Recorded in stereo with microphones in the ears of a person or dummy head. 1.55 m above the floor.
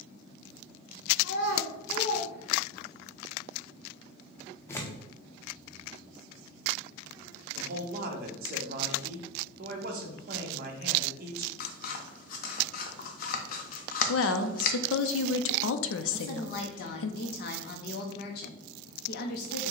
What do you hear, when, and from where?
1.2 s a child speaking: 65° left (ahead or behind), 0.8 m; by 3.1 s 10° left (ahead or behind), 1.0 m
4.7 s tearing paper: 10° left (ahead or behind), 0.7 m
7.5 s a man speaking: 50° right (ahead or behind), 0.9 m
11.6 s scissors: 55° left (ahead or behind), 0.7 m
14.1 s a woman speaking: 85° left, 0.5 m
16.1 s a woman speaking: 55° left (ahead or behind), 0.6 m